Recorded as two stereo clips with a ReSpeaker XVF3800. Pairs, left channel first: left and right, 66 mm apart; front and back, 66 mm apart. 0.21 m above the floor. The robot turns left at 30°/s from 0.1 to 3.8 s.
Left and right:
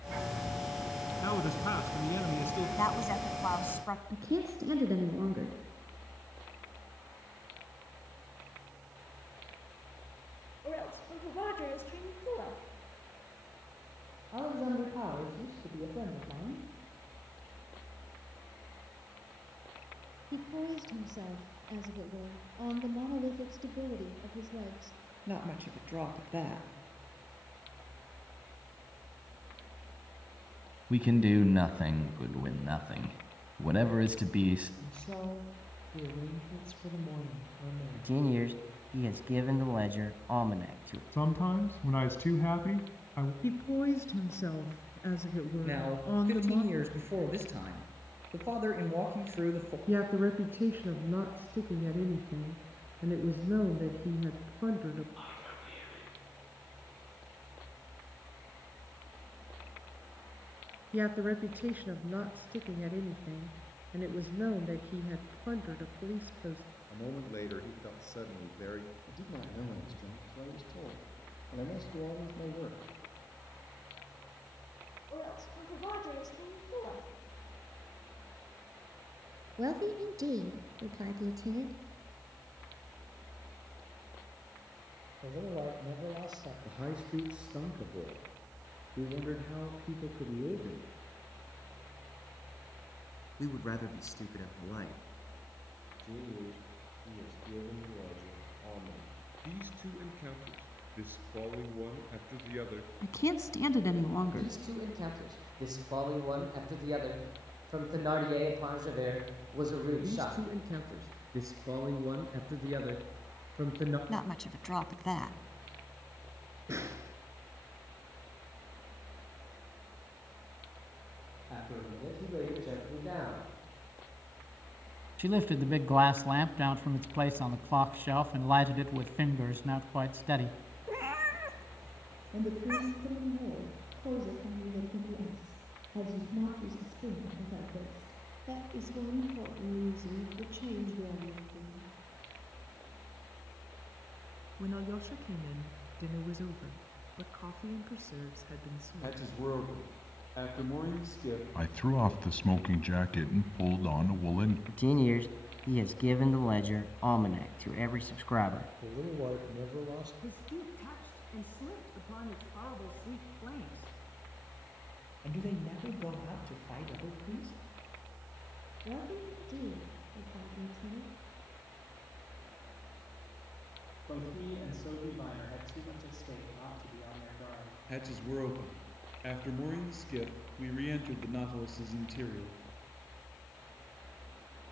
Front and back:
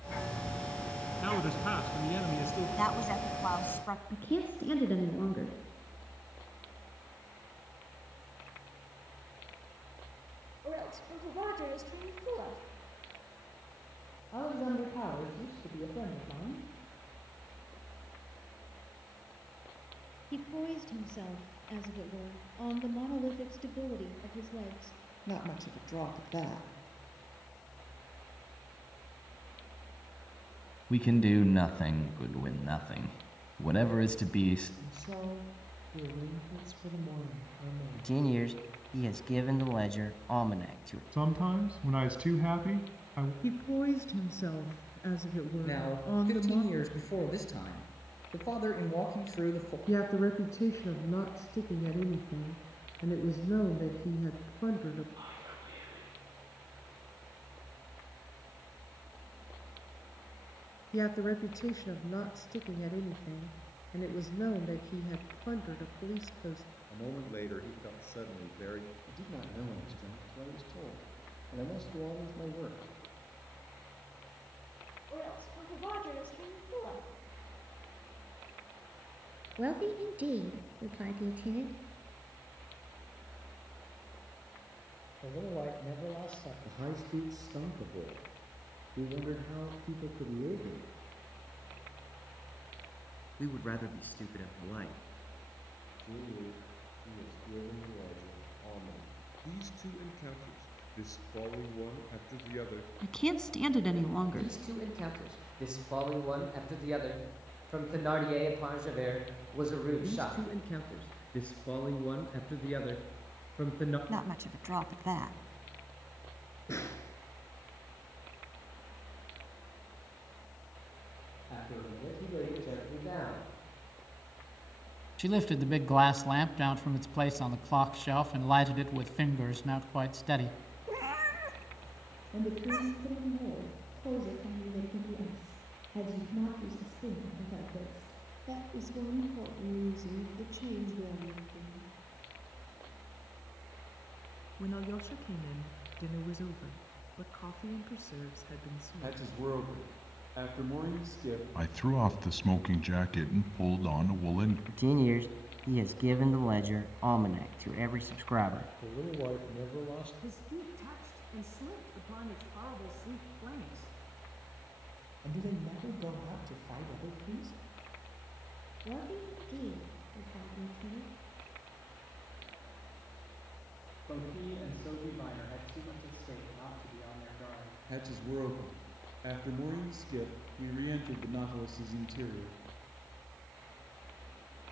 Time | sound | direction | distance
1.2 | a man speaking | 80° left | 1.8 m
2.8 | a woman speaking | 70° left | 1.6 m
4.1 | a woman speaking | 60° right | 2.5 m
10.6 | a woman speaking | 145° left | 4 m
14.3 | a woman speaking | 45° right | 5 m
20.3 | a woman speaking | 80° right | 3.5 m
25.3 | a woman speaking | 25° right | 4 m
30.9 | a man speaking | 50° right | 1.1 m
34.8 | a woman speaking | 165° left | 5 m
38.0 | a man speaking | 75° right | 1.2 m
41.1 | a man speaking | 120° left | 1.5 m
43.4 | a woman speaking | 45° left | 2.5 m
45.6 | a man speaking | 35° right | 3.5 m
49.9 | a woman speaking | 35° right | 2 m
55.2 | whispering | straight behind | 6 m
60.9 | a woman speaking | 25° right | 2.5 m
66.9 | a man speaking | 50° left | 3.5 m
69.1 | a man speaking | 80° left | 8.5 m
75.1 | a woman speaking | 65° left | 5.5 m
79.6 | a woman speaking | 115° right | 3 m
85.2 | a man speaking | 75° right | 5 m
86.7 | a man speaking | 165° right | 3 m
93.4 | a man speaking | 60° left | 2.5 m
95.9 | a man speaking | straight ahead | 6 m
99.5 | a man speaking | 30° right | 3.5 m
103.0 | a woman speaking | 75° left | 1.7 m
104.4 | a man speaking | 105° right | 8.5 m
110.0 | a man speaking | 70° right | 3 m
114.1 | a woman speaking | 170° left | 1.5 m
116.7 | a snare drum | 45° right | 2.5 m
121.5 | a man speaking | 10° right | 8.5 m
125.2 | a man speaking | 90° right | 1.2 m
130.9 | a cat meowing | 140° right | 2.5 m
132.3 | a woman speaking | 100° right | 5.5 m
138.5 | a woman speaking | 140° right | 6 m
144.6 | a woman speaking | 45° right | 2.5 m
149.0 | a man speaking | 135° left | 5.5 m
151.6 | a man speaking | 85° left | 1.1 m
154.7 | a man speaking | 145° left | 1.2 m
158.8 | a man speaking | 75° right | 4.5 m
160.2 | a woman speaking | 145° left | 2 m
165.2 | a man speaking | 165° left | 5.5 m
168.8 | a woman speaking | 70° right | 4.5 m
174.1 | a man speaking | 65° left | 9.5 m
177.9 | a man speaking | straight behind | 3.5 m